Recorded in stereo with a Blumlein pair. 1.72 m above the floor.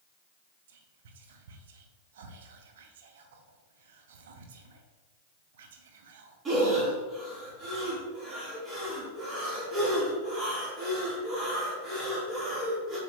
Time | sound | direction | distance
0.7 | whispering | 60° right | 1.0 m
6.5 | breathing | 25° right | 2.5 m